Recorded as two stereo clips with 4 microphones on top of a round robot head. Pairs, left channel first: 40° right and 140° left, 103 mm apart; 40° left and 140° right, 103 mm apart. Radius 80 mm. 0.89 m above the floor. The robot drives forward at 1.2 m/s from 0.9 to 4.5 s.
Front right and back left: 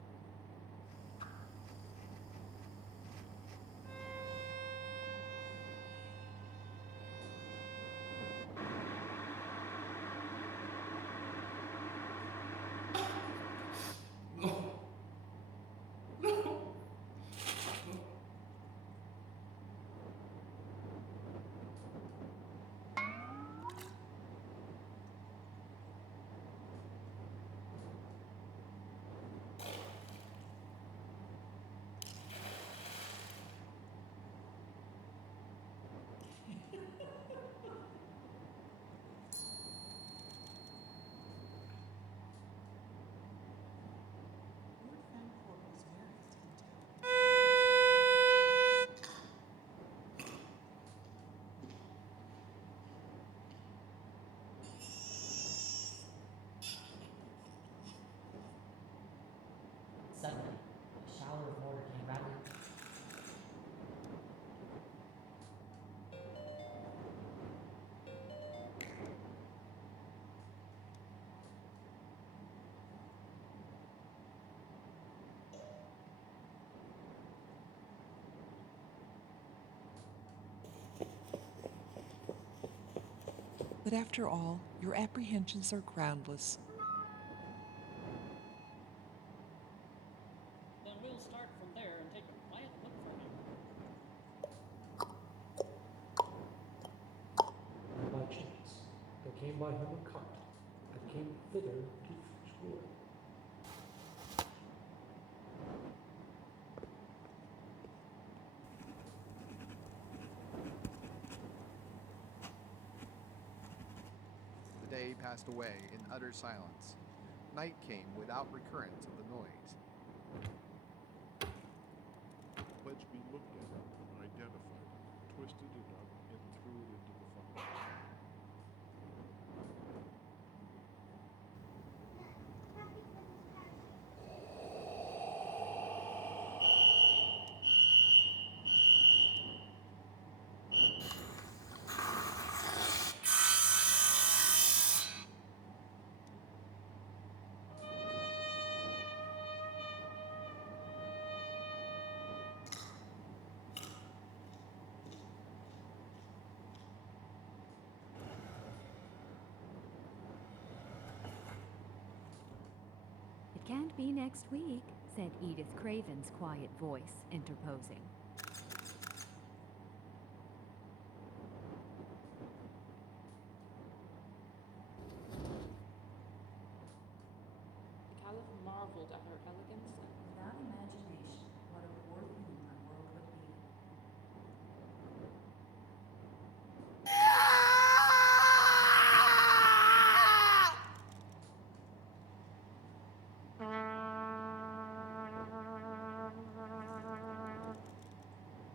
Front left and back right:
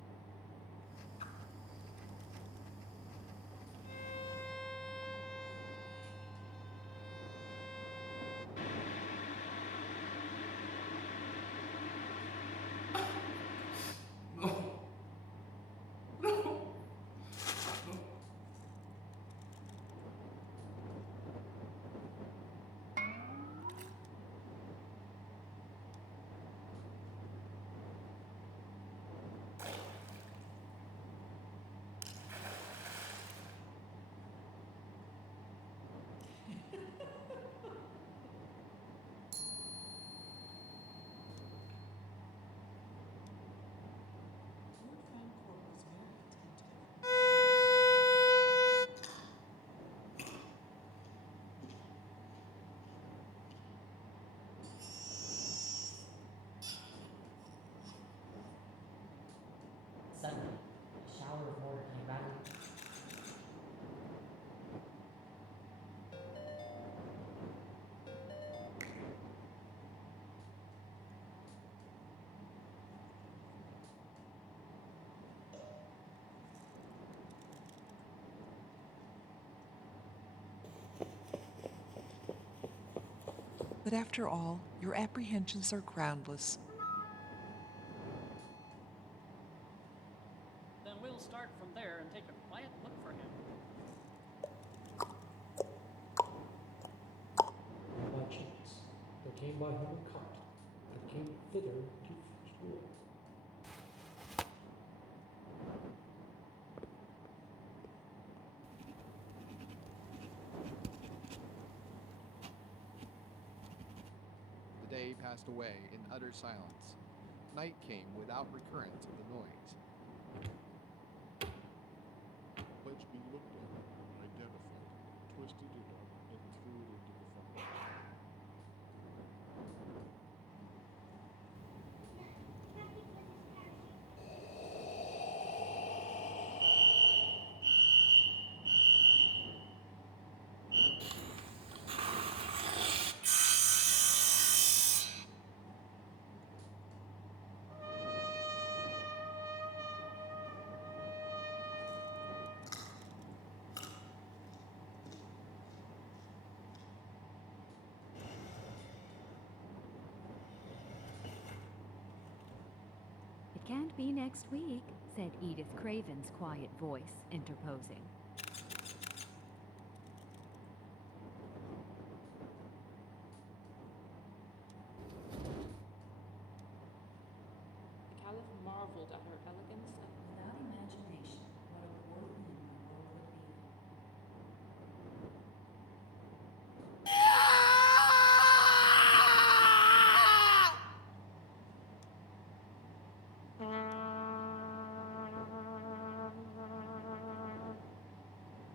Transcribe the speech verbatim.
Suddenly, a shower of mortar came rattling. But after all, your apprehensions are groundless. Start from there and take a quiet look for him. And by chance, there came by him a cart that came thither to school. The day passed away in utter silence. Night came without recurrence of the noise. Pledge be looked at, identified, twisted it up, and threw it into the fire. It can't be next week, said Edith Craven's quiet voice, interposing. The Caliph marveled at her elegance and without imagination what a poor woman her world would be.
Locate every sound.
1.2 s a whoosh: 5° left, 3 m
3.8 s a violin: 30° left, 0.7 m; by 8.5 s 125° left, 0.5 m
8.6 s boiling: 25° left, 0.9 m
12.9 s crying: 115° left, 6 m
17.3 s crumpling: 95° left, 0.7 m
23.0 s a bell: 130° right, 1.2 m
29.6 s a splash: 70° right, 6.5 m
36.2 s a giggle: 50° right, 8 m
39.3 s a chime: 110° right, 9 m
44.8 s a woman speaking: 80° left, 5.5 m
47.0 s a violin: 80° left, 0.6 m
49.0 s chewing: 55° left, 7.5 m
54.6 s a baby crying: 170° left, 5 m
60.1 s a man speaking: straight behind, 5 m
62.4 s a camera shutter: 30° left, 7 m
66.1 s a ringtone: 5° right, 1.3 m
68.8 s a finger snap: 75° right, 4 m
75.5 s a cowbell: 60° right, 9 m
80.6 s running footsteps: 145° left, 1.2 m; by 83.8 s 30° right, 1.4 m
83.8 s a woman speaking: 125° left, 0.6 m
86.7 s a flute: 90° left, 0.7 m
90.8 s a man speaking: 55° right, 2 m
94.4 s ticking: 10° right, 0.5 m
98.0 s a man speaking: 60° left, 4 m
103.6 s tearing paper: 130° left, 0.5 m
106.8 s footsteps: 20° right, 0.8 m; by 108.5 s 105° left, 2.0 m
108.6 s writing: 110° right, 1.0 m
114.8 s a man speaking: 160° right, 0.6 m
120.3 s a cupboard door: 175° right, 0.9 m
122.8 s a man speaking: 150° right, 1.3 m
127.5 s a dog barking: 135° right, 6 m
131.6 s a child speaking: 105° right, 1.6 m
134.2 s breathing: 30° left, 1.6 m
136.6 s a fire alarm: 90° right, 2.5 m
141.0 s a hiss: 100° right, 1.6 m
143.2 s sawing: 145° right, 1.2 m
147.7 s a trumpet: 75° right, 3.5 m
152.7 s chewing: 20° right, 4.5 m
158.2 s a drawer: 30° left, 2.5 m
163.6 s a woman speaking: 100° left, 0.6 m
168.4 s a camera shutter: 20° left, 1.9 m
175.0 s a cupboard door: 90° right, 1.1 m
178.1 s a woman speaking: straight ahead, 2.5 m
180.2 s a woman speaking: 25° left, 7.5 m
187.1 s a scream: 10° left, 1.2 m
193.6 s a trumpet: 40° left, 1.0 m